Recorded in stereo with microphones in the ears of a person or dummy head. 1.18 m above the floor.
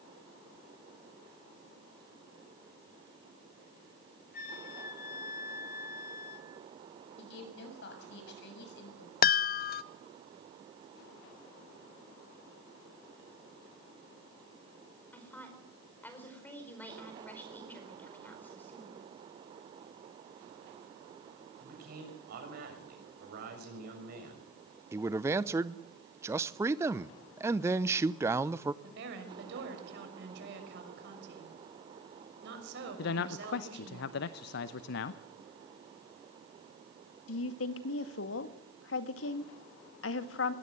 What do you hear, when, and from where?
4.3 s a flute: 55° left (ahead or behind), 2.0 m
7.2 s a woman speaking: 70° left (ahead or behind), 6.5 m
9.2 s a chime: 40° left (ahead or behind), 0.7 m
15.1 s a woman speaking: 10° left (ahead or behind), 4.5 m
21.6 s a man speaking: 55° right (ahead or behind), 6.5 m
24.9 s a man speaking: 15° right (ahead or behind), 0.6 m
28.8 s a woman speaking: 70° right (ahead or behind), 6 m
33.0 s a man speaking: 70° left (ahead or behind), 0.7 m
37.3 s a woman speaking: 75° left (ahead or behind), 2.0 m